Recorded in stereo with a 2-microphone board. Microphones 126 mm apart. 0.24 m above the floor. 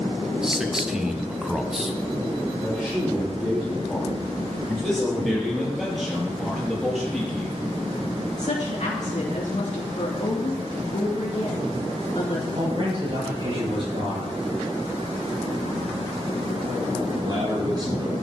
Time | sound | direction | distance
0.4 | a man speaking | 5° right (ahead or behind) | 1.3 m
2.6 | a man speaking | centre (ahead or behind) | 7 m
4.8 | a man speaking | centre (ahead or behind) | 6 m
8.4 | a woman speaking | 50° left (ahead or behind) | 3 m
12.6 | a man speaking | 40° right (ahead or behind) | 6.5 m
17.1 | a man speaking | 35° right (ahead or behind) | 2 m